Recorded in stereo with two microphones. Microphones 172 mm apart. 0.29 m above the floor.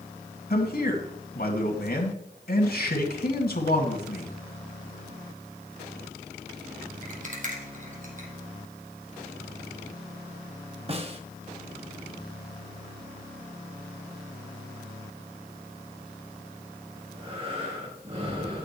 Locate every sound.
0.5 s a man speaking: 60° left (ahead or behind), 2.5 m
7.0 s a rattle: 50° right (ahead or behind), 2.5 m
10.9 s a snare drum: 35° right (ahead or behind), 1.5 m
17.0 s breathing: 35° right (ahead or behind), 3.5 m